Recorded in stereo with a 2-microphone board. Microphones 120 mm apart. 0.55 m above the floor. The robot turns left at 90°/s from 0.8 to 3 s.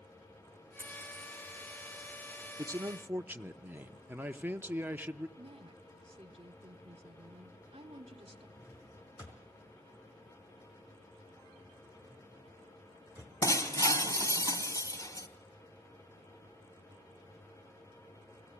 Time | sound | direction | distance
0.8 | a dropped coin | 15° right (ahead or behind) | 1.8 m
2.6 | a man speaking | 110° right | 0.8 m
5.4 | a woman speaking | 50° right (ahead or behind) | 1.2 m
8.6 | a drawer | 25° left (ahead or behind) | 4 m
13.4 | breaking glass | 30° left (ahead or behind) | 2.5 m